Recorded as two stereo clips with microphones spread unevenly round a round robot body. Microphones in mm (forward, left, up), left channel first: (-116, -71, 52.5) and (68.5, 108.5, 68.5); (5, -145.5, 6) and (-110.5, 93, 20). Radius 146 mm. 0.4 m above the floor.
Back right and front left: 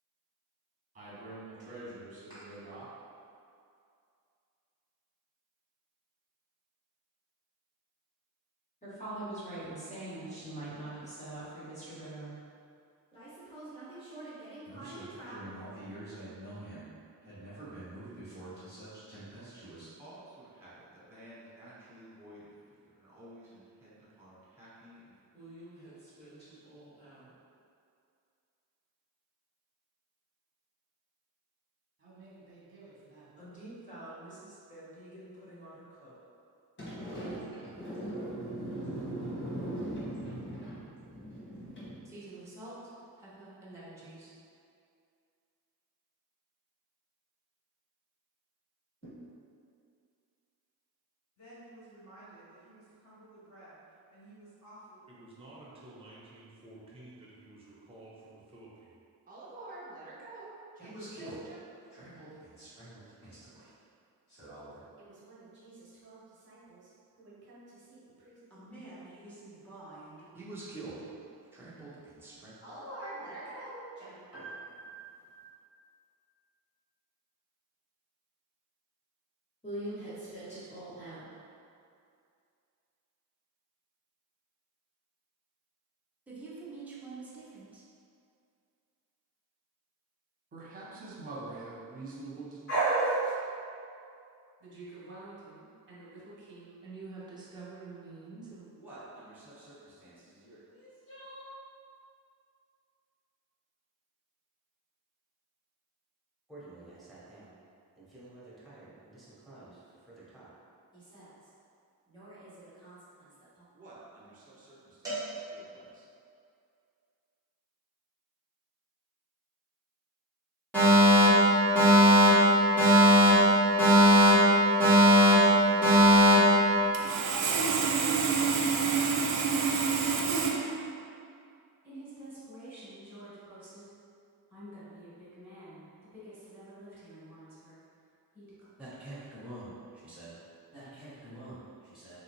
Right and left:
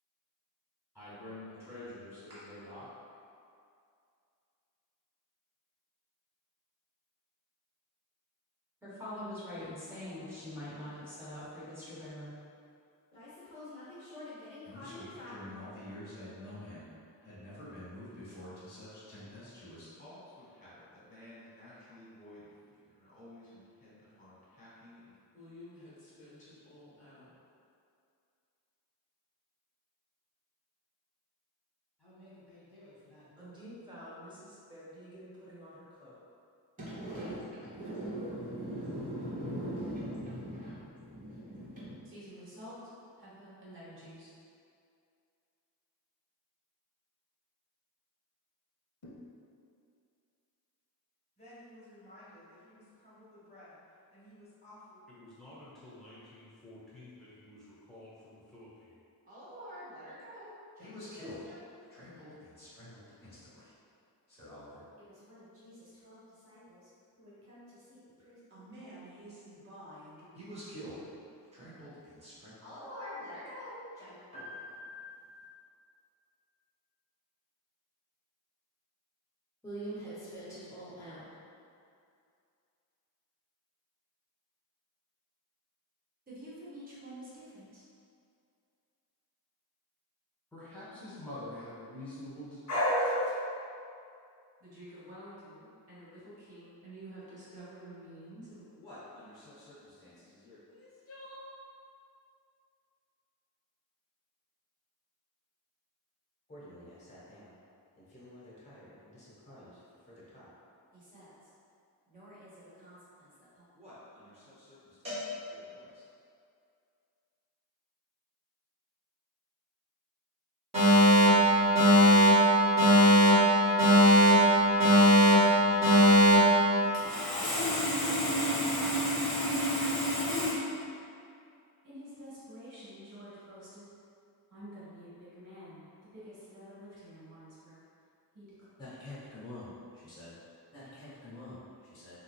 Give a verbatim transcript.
Hybrid and treasures as they dock. Her father was right in saying that she might not be set up for this river. But I suppose nothing short of getting caught in a Lucy, trap. during all the years I had known him, had never been moved before to such tempestuous. Fox would have it that man naturally avoid the future and always intent upon attacking and William had spent it all out. That would make him pay dearly for that. Undine found Missus Van Degen putting on her cloak. Season with salt, pepper, and lemon juice. Then he was reminded that he was covered with bread, and he was awfully. It was not until nineteen fourteen that he was recalled from the Philippines. All aboard, let her go. He was killed, trampled and strangled instantly, said Oliver. It was one of Jesus' twelve disciples who had come to see the priest. A man hastened by and. He was killed, trampled and strangled. All aboard, let her go. Jump. William had spent it all out. The view from each one was different. Perhaps his mother had a reasonable desire. The Duke of Wellington and the little king. And you have discovered a means of what, under such circumstances, is your Accordingly, I sat down, and feeling rather tired and disinclined for further talk. He says, nor is it a consequence that Paul. What, under such circumstances, is your That can't go on, she said. That can't go on, she said.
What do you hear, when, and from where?
0.9 s a man speaking: 40° left, 1.3 m
2.3 s a thud: 150° left, 1.4 m
8.8 s a woman speaking: 165° right, 1.3 m
13.1 s a woman speaking: 95° right, 1.3 m
14.7 s a man speaking: 100° right, 1.4 m
20.0 s a man speaking: 35° right, 1.0 m
25.3 s a woman speaking: 100° right, 1.6 m
32.0 s a man speaking: 35° left, 1.2 m
33.4 s a woman speaking: 175° right, 1.1 m
36.8 s a sliding door: 175° left, 1.2 m
42.0 s a woman speaking: 125° left, 1.0 m
49.0 s a thud: 60° right, 0.8 m
51.4 s a woman speaking: 125° right, 1.8 m
55.1 s a man speaking: 15° left, 0.7 m
59.3 s a woman speaking: 80° left, 0.9 m
60.8 s a man speaking: 140° right, 1.9 m
65.0 s a woman speaking: 80° left, 1.3 m
68.5 s a woman speaking: 145° left, 1.1 m
70.3 s a man speaking: 120° left, 0.8 m
72.6 s a woman speaking: 135° right, 1.7 m
74.3 s a piano: 115° left, 1.9 m
79.6 s a woman speaking: 125° right, 0.9 m
86.3 s a woman speaking: 130° left, 0.9 m
90.5 s a man speaking: 15° left, 0.9 m
92.7 s a dog barking: 85° right, 1.5 m
94.6 s a woman speaking: 85° left, 1.4 m
96.8 s a woman speaking: 105° left, 0.8 m
98.8 s a man speaking: 35° right, 1.3 m
100.7 s crying: 100° right, 0.8 m
106.5 s a man speaking: 55° right, 0.9 m
110.9 s a woman speaking: 165° left, 1.4 m
113.7 s a man speaking: 70° left, 0.8 m
115.0 s a cowbell: 105° left, 1.3 m
120.7 s a fire alarm: 155° left, 1.8 m
126.9 s sawing: 25° left, 0.5 m
131.8 s a woman speaking: 130° left, 1.7 m
138.8 s a man speaking: 40° right, 0.9 m
140.7 s a man speaking: 70° right, 1.4 m